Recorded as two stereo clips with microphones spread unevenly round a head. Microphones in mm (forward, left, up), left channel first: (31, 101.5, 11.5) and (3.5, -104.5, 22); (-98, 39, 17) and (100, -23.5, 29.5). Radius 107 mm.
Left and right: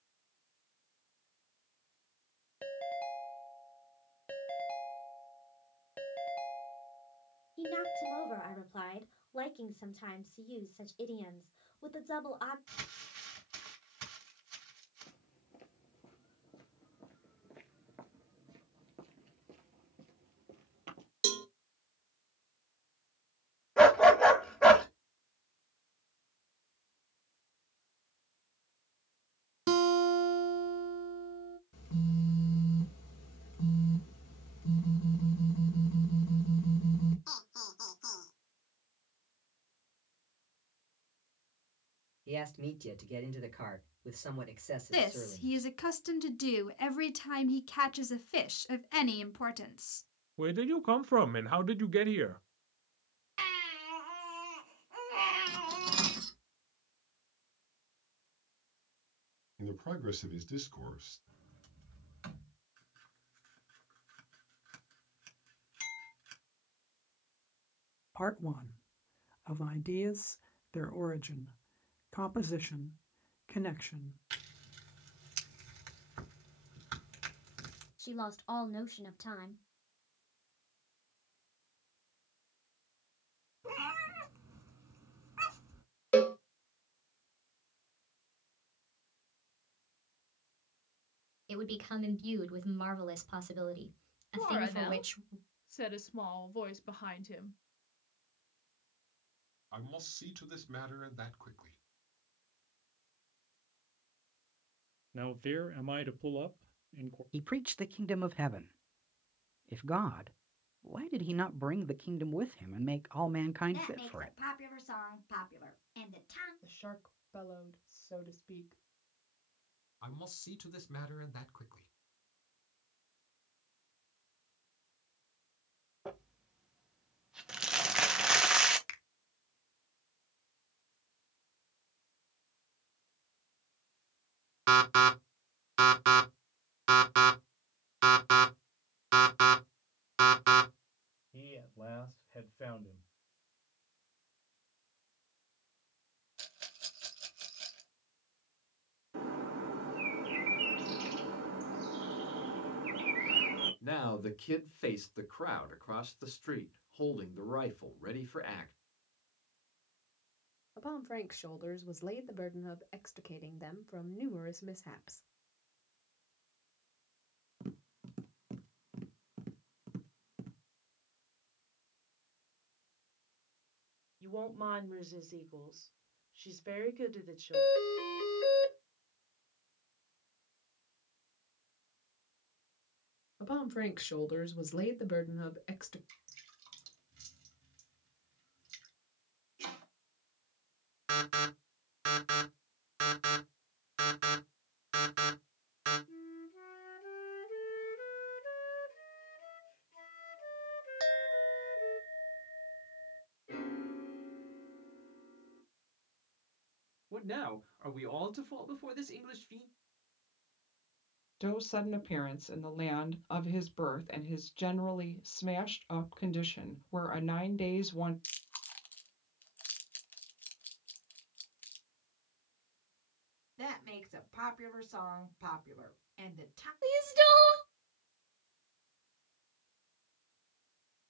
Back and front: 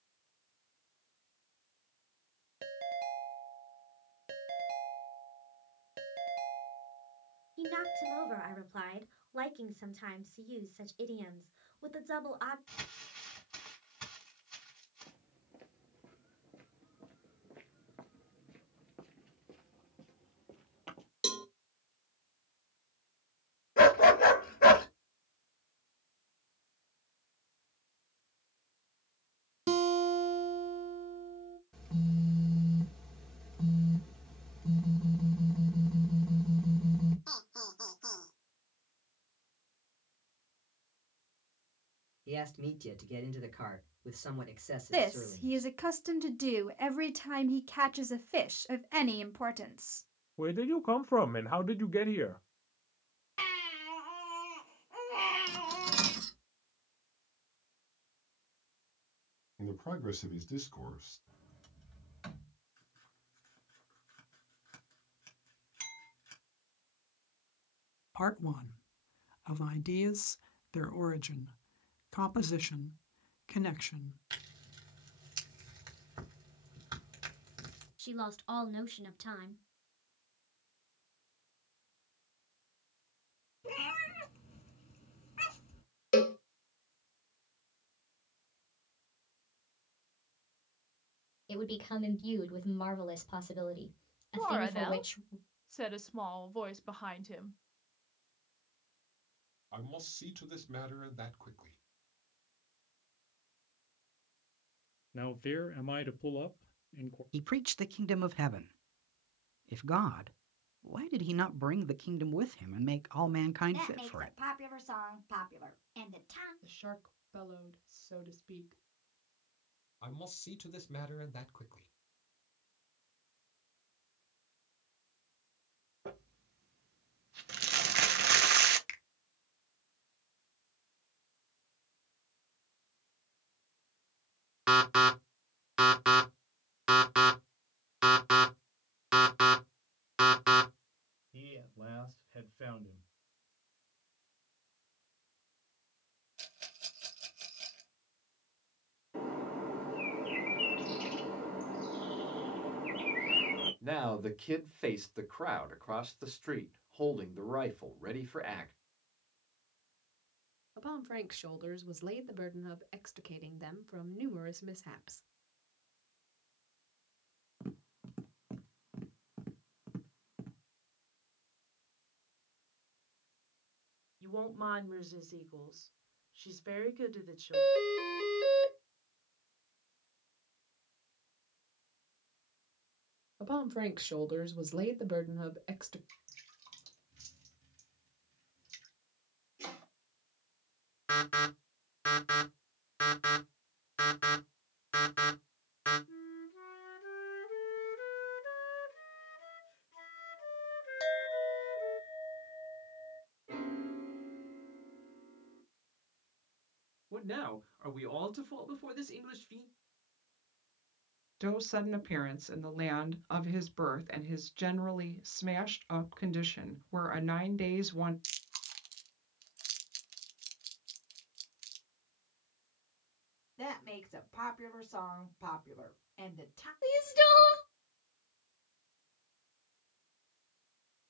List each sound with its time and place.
2.6 s a ringtone: straight ahead, 0.8 m
7.6 s a woman speaking: 15° left, 1.8 m
12.7 s crumpling: 110° right, 4 m
15.1 s footsteps: 60° left, 2 m; by 21.1 s 105° right, 2.5 m
21.2 s a cowbell: 100° right, 0.7 m
23.8 s a dog barking: 170° left, 1.2 m
29.7 s a guitar: 80° right, 0.6 m
31.7 s a phone buzzing: 75° left, 1.8 m
37.3 s laughter: 75° left, 1.2 m
42.3 s a man speaking: 70° right, 1.8 m
44.9 s a woman speaking: 60° left, 0.8 m
50.4 s a man speaking: 120° right, 0.6 m
53.4 s a baby crying: 120° right, 3 m
55.5 s cutlery clinking: 35° right, 1.2 m
59.6 s a man speaking: 120° right, 2.5 m
61.3 s a sliding door: 105° right, 3 m
62.8 s scissors: 120° right, 3 m
65.8 s a clink: 30° left, 1.9 m
68.2 s a man speaking: 165° left, 0.6 m
74.3 s tearing paper: 85° right, 3 m
78.0 s a woman speaking: 5° left, 1.2 m
83.6 s a cat meowing: 160° right, 1.8 m
86.1 s a cowbell: 165° left, 1.1 m
91.5 s a woman speaking: 130° right, 1.7 m
94.4 s a woman speaking: 70° left, 0.6 m
99.7 s a man speaking: 80° right, 3 m
105.1 s a man speaking: 150° right, 0.6 m
107.3 s a man speaking: 15° right, 0.5 m
113.7 s a woman speaking: 40° left, 2 m
116.6 s a woman speaking: 5° left, 1.7 m
120.0 s a man speaking: 100° left, 1.4 m
126.0 s crumpling: 15° right, 0.9 m
128.9 s a finger snap: 105° left, 0.8 m
134.7 s an alarm: 105° right, 3 m
141.3 s a man speaking: 10° left, 1.8 m
146.4 s a rattle: 70° right, 1.4 m
149.1 s a bird: 110° right, 3.5 m
153.8 s a man speaking: 65° left, 1.6 m
160.8 s a woman speaking: 5° left, 1.1 m
167.6 s tapping: 90° right, 0.9 m
174.2 s a woman speaking: 45° right, 1.5 m
177.5 s a doorbell: 70° left, 1.8 m
183.4 s a woman speaking: 50° left, 1.6 m
186.1 s dripping: 75° right, 3 m
189.6 s chopping: 95° right, 3.5 m
191.1 s an alarm: 115° right, 4 m
196.1 s a flute: 135° left, 0.7 m
201.0 s a bell: 135° right, 1.1 m
203.5 s a piano: 40° left, 2.5 m
207.1 s a man speaking: 55° right, 1.1 m
211.4 s a woman speaking: 20° left, 1.4 m
218.2 s chewing: straight ahead, 0.7 m
223.6 s a woman speaking: 120° right, 4 m
226.8 s crying: 145° right, 0.5 m